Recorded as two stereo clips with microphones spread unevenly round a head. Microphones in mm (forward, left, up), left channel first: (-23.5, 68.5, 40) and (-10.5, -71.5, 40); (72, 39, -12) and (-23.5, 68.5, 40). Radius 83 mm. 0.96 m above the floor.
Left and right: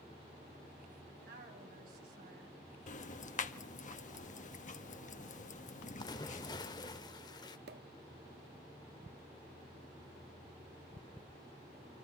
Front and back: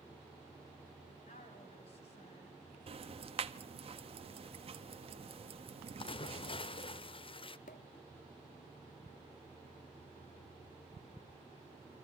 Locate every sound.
1.3 s a woman speaking: 55° right, 5.5 m
2.9 s ticking: 125° left, 1.6 m
6.0 s a splash: 30° left, 1.0 m
7.7 s a pop: 65° right, 0.6 m